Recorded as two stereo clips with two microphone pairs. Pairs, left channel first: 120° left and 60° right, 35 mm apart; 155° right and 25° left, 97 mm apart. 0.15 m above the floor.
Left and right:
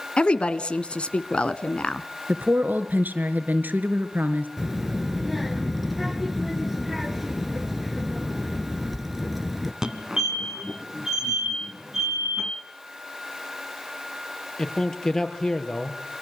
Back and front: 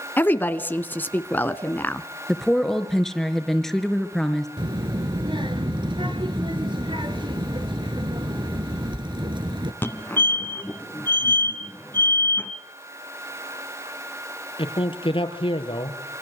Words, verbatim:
Everybody seems to speak well of him now. The poor old pensioner had been true to her promise. I can't get up here, though.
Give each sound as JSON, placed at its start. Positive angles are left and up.
{"t": 0.2, "sound": "a woman speaking", "azimuth_deg": 150, "distance_m": 1.5}
{"t": 2.3, "sound": "a woman speaking", "azimuth_deg": -70, "distance_m": 2.5}
{"t": 4.6, "sound": "a child speaking", "azimuth_deg": 30, "distance_m": 1.9}
{"t": 9.8, "sound": "a fire alarm", "azimuth_deg": -120, "distance_m": 2.0}
{"t": 14.6, "sound": "a man speaking", "azimuth_deg": -165, "distance_m": 4.0}